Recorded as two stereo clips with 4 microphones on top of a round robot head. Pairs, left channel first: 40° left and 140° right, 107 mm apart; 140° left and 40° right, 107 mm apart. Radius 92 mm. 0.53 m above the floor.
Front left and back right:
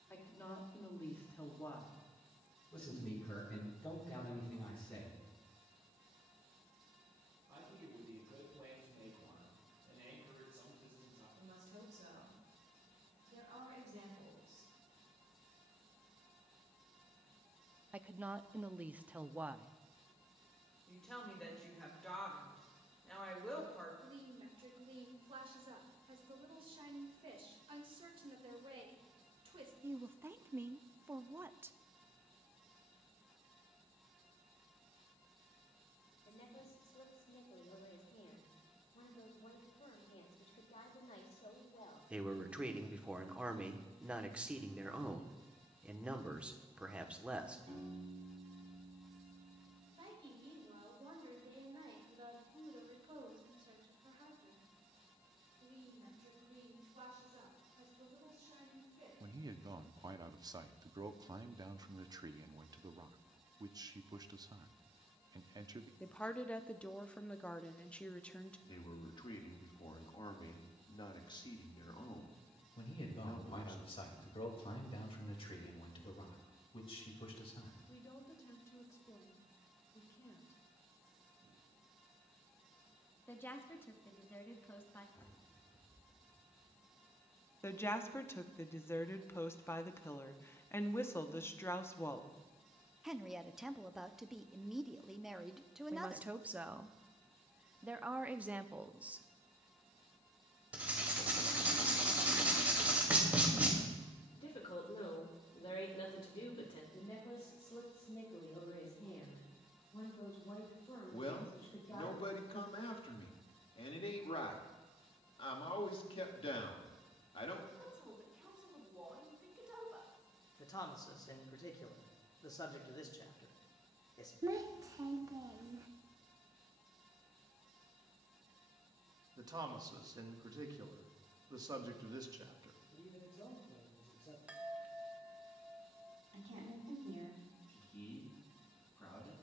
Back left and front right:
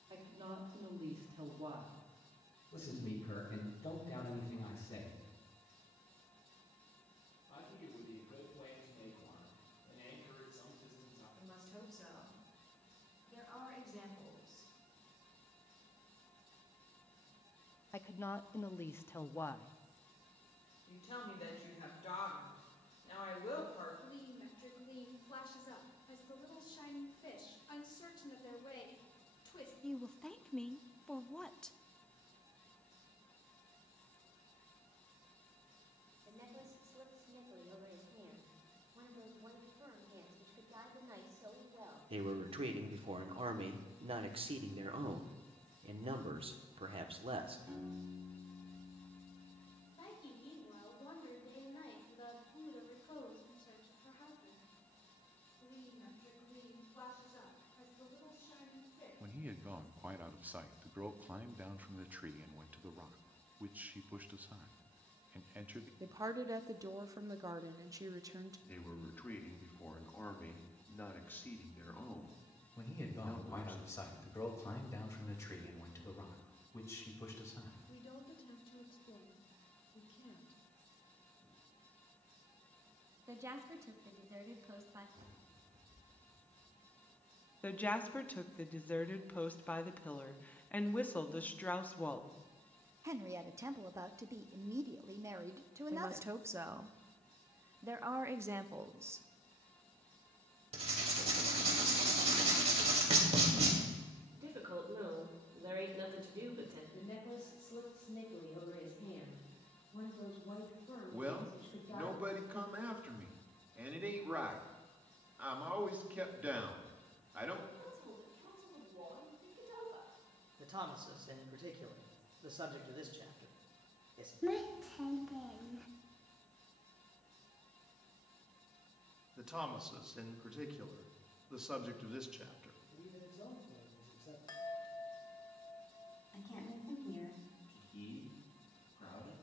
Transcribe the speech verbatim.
I cannot in the least tell why. Listen to me, Kirk, and don't doubt anything I say. I think it would be a good plan to make one, and anchor it some distance up. I must hope so. There are examples. I could not in the least tell why. You tell me that you have daughters. Now I will part. Gleam after gleam flashes up as the little shining fish, uncertain of their way, twist. You will thank me for what? The necklace slips nimbly over his hand, one of those white firm hands which could guide the knight so well. They were retreating before an army not exceeding their own, in numbers perhaps less. Psyche, meanwhile, wandered day and night without food or repose in search of her husband. Gleam after gleam flashes up as the little shining fish. When he had gone quite out of sight, the girl climbed down from the tree and went to the rock, which she pushed aside, and entered. They parted at the door from the garden, and she returned. They were retreating before an army not exceeding their own. When he had gone quite out of sight, the girl climbed down from the tree and went to the rock, which she pushed aside. We don't attempt to explain. We can't. So Jasper took the deserted post by So Jasper took the deserted post by the pillar and whistled the Strauss waltz. Henrietta Temple about to be immediately married to another. We must hope so. There are examples. Difficult, no. There ain't nothing to do but test. The necklace slipped snakily over his hand. One of those white firm. Well, nobody come after me, and it ain't right. I'm always kept down. I don't. Council, Council of War, think it over. The Thomases, in particular, the subject of this chapter. Yes. The Thomases, in particular, the subject of this chapter. Even its own thing was accepted. I can't make them hear. He, proud of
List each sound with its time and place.
0.1 s a woman speaking: 25° right, 2 m
2.7 s a man speaking: 120° left, 4.5 m
7.5 s a man speaking: 160° left, 5.5 m
11.4 s a woman speaking: 135° right, 6.5 m
17.9 s a woman speaking: 165° left, 0.6 m
20.9 s a woman speaking: 125° left, 2.5 m
24.0 s a woman speaking: 175° right, 2 m
29.8 s a woman speaking: 150° right, 0.6 m
36.2 s a woman speaking: 20° left, 3 m
42.1 s a man speaking: 60° right, 1.2 m
47.7 s a piano: 105° right, 5 m
50.0 s a woman speaking: straight behind, 4 m
55.6 s a woman speaking: 155° right, 5.5 m
59.2 s a man speaking: 110° right, 0.8 m
66.0 s a woman speaking: 30° right, 0.8 m
68.7 s a man speaking: 75° left, 1.7 m
72.8 s a man speaking: 75° left, 2.5 m
77.9 s a woman speaking: 100° left, 2 m
83.3 s a woman speaking: 10° right, 1.4 m
85.2 s a bird: 30° right, 2.5 m
87.6 s a woman speaking: 80° left, 1.0 m
93.0 s a woman speaking: 55° right, 0.7 m
95.9 s a woman speaking: 75° right, 0.7 m
100.7 s writing: 65° right, 2.5 m
104.3 s a woman speaking: 5° left, 2 m
106.9 s a woman speaking: 100° left, 3 m
111.1 s a man speaking: 30° left, 1.9 m
117.7 s a woman speaking: 60° right, 3.5 m
120.6 s a man speaking: 5° right, 1.4 m
124.4 s a child speaking: 130° right, 0.8 m
129.4 s a man speaking: 120° right, 1.4 m
132.9 s a man speaking: 110° left, 4.5 m
134.5 s a chime: 150° left, 1.3 m
136.3 s a woman speaking: 155° right, 4 m
137.7 s a man speaking: 115° left, 6.5 m